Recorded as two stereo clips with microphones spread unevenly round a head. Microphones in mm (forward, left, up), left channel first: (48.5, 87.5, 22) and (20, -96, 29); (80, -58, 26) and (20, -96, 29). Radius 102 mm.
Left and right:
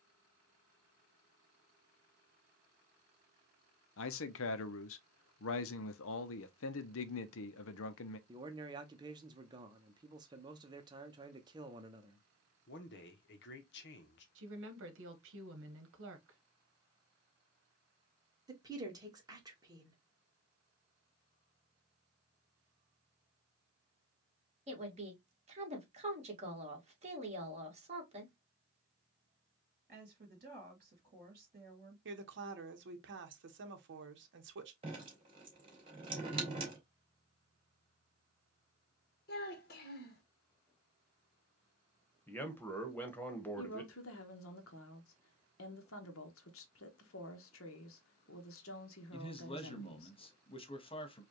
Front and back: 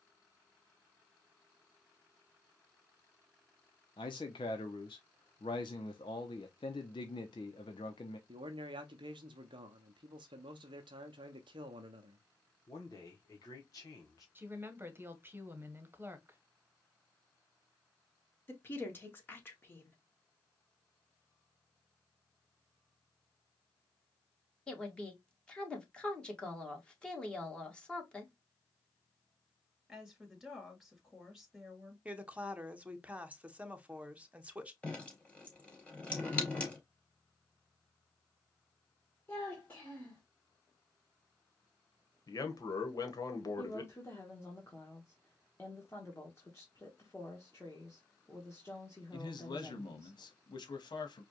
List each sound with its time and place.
4.0 s a man speaking: 75° left, 0.6 m
8.3 s a man speaking: 170° right, 0.6 m
12.7 s a man speaking: 80° left, 0.9 m
14.3 s a woman speaking: 90° right, 1.2 m
18.5 s a woman speaking: 30° right, 1.8 m
24.7 s a woman speaking: 45° right, 2.0 m
29.9 s a woman speaking: 60° right, 3 m
32.0 s a woman speaking: 75° right, 1.0 m
34.8 s dripping: 40° right, 3 m
39.3 s a child speaking: 110° left, 1.4 m
42.3 s a man speaking: straight ahead, 1.3 m
43.6 s a woman speaking: 110° left, 1.1 m
49.1 s a man speaking: 20° left, 1.1 m